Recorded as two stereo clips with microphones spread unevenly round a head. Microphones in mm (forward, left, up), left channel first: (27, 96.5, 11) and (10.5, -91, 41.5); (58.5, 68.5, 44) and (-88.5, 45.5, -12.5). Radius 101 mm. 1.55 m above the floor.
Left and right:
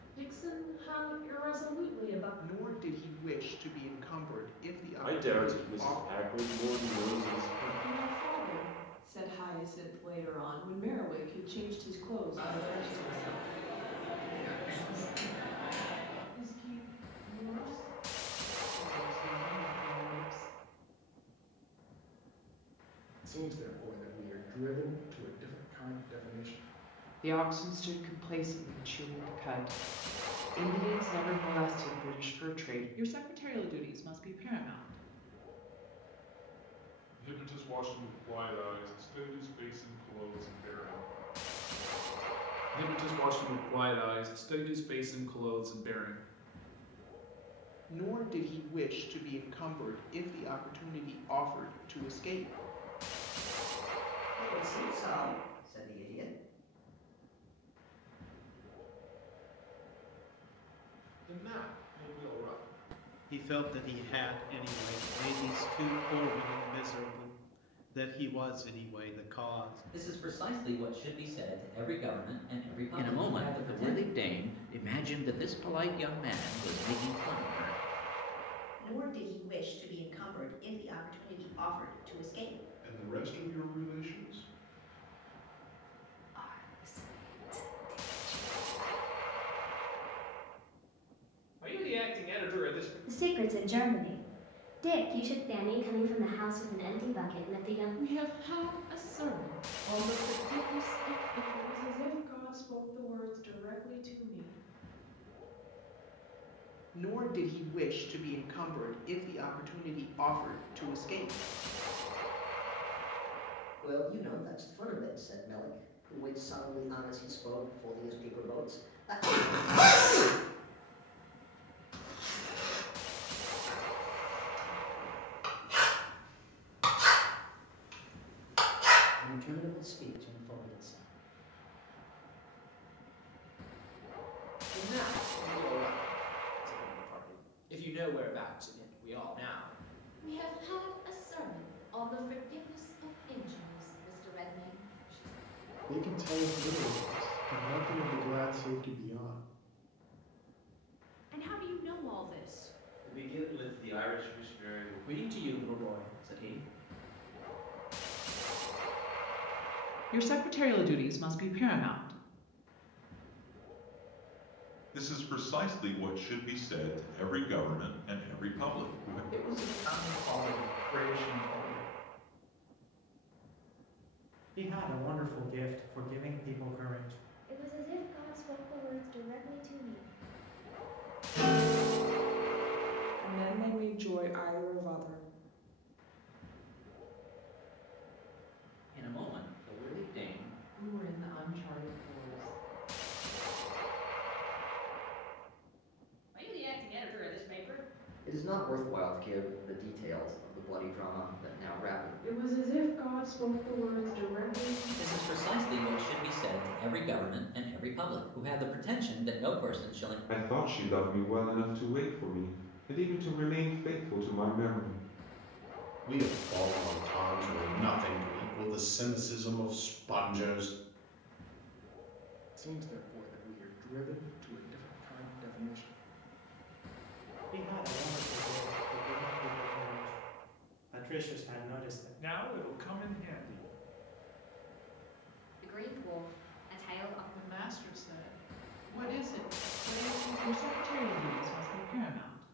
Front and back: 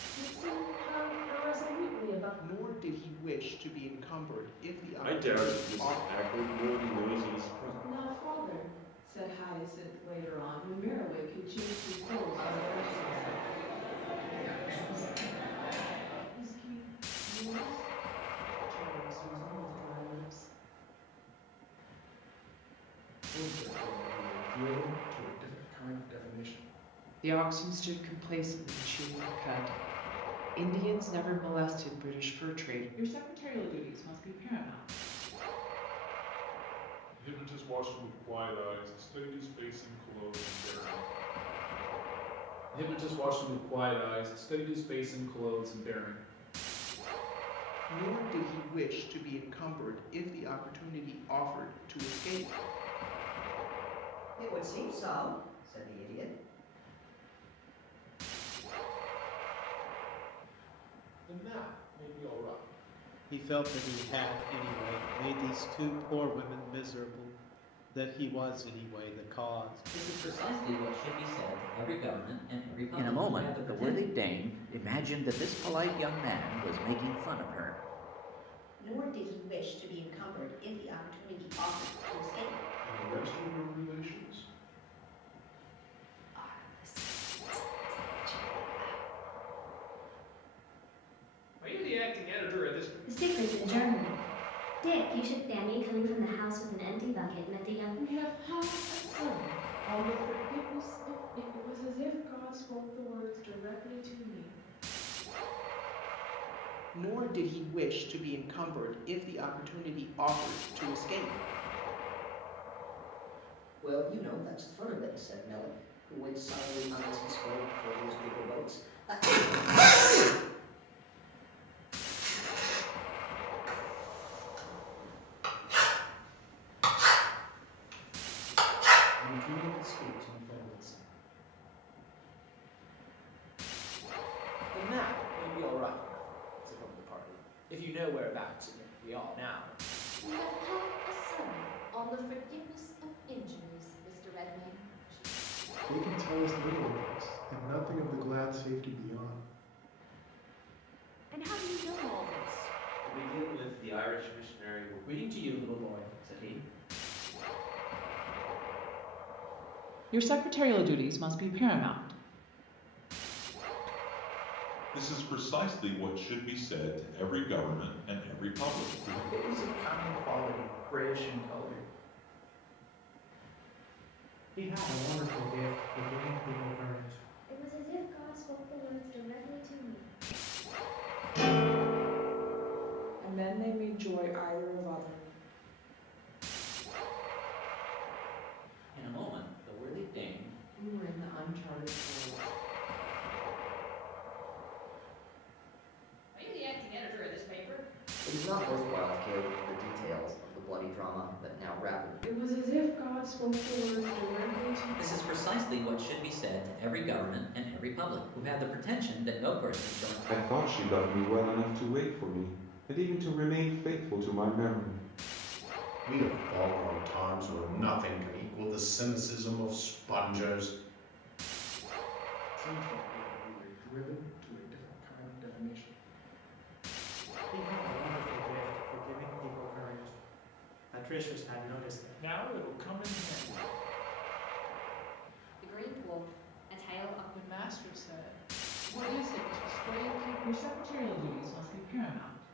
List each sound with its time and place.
0.2 s a woman speaking: 170° left, 1.1 m; by 2.3 s 130° left, 3 m
2.4 s a woman speaking: 50° left, 0.7 m
5.0 s a man speaking: 170° right, 0.7 m
7.8 s a woman speaking: 30° right, 1.3 m
12.4 s a dropped coin: 115° left, 1.5 m
16.3 s a woman speaking: 155° left, 1.8 m
23.3 s a man speaking: 165° right, 1.3 m
27.2 s a woman speaking: 170° left, 0.7 m
33.0 s a woman speaking: 45° right, 0.8 m
37.2 s a man speaking: 145° left, 1.5 m
42.7 s a man speaking: 80° right, 0.8 m
47.9 s a woman speaking: 25° left, 0.7 m
54.4 s a man speaking: 65° left, 2.5 m
61.3 s a man speaking: 105° right, 0.9 m
63.3 s a man speaking: 60° left, 0.5 m
69.9 s a man speaking: 165° right, 1.6 m
73.0 s a man speaking: 120° left, 0.6 m
78.8 s a woman speaking: 55° left, 1.8 m
82.8 s a man speaking: 105° left, 2 m
86.3 s whispering: 160° left, 1.5 m
91.6 s a man speaking: 30° left, 0.8 m
93.1 s a woman speaking: 25° right, 0.9 m
95.5 s a woman speaking: straight behind, 1.6 m
98.0 s a woman speaking: 90° right, 0.6 m
101.5 s a woman speaking: 45° left, 1.9 m
106.9 s a woman speaking: 135° left, 0.8 m
113.8 s a man speaking: 135° left, 1.7 m
119.2 s a zipper: 160° left, 0.6 m
123.7 s writing: straight behind, 1.6 m
129.2 s a man speaking: 15° left, 1.2 m
134.7 s a man speaking: 110° left, 0.9 m
140.2 s a woman speaking: 120° left, 1.5 m
145.9 s a man speaking: 160° right, 0.7 m
151.3 s a woman speaking: 105° left, 0.7 m
153.1 s a man speaking: 115° left, 1.7 m
155.1 s a man speaking: 135° right, 1.0 m
160.1 s a woman speaking: 125° left, 0.6 m
164.9 s a man speaking: 50° left, 0.9 m
169.3 s a man speaking: 75° left, 1.4 m
174.6 s a man speaking: 115° right, 0.8 m
177.5 s a woman speaking: 40° right, 1.2 m
181.3 s a guitar: 60° left, 1.3 m
183.2 s a woman speaking: 130° right, 0.8 m
188.9 s a man speaking: 150° left, 1.6 m
190.8 s a woman speaking: 60° left, 2 m
196.3 s a man speaking: 145° right, 1.3 m
198.3 s a man speaking: 125° left, 1.5 m
202.2 s a woman speaking: 155° left, 1.2 m
205.0 s a man speaking: 160° right, 0.8 m
210.3 s a man speaking: 130° left, 0.7 m
216.1 s a man speaking: 155° right, 1.2 m
222.6 s a man speaking: 25° right, 0.7 m
227.5 s a man speaking: 140° right, 0.9 m
232.2 s a man speaking: 45° left, 0.9 m
235.6 s a woman speaking: 55° left, 1.0 m
237.3 s a woman speaking: 65° left, 0.9 m
240.4 s a woman speaking: 45° right, 1.5 m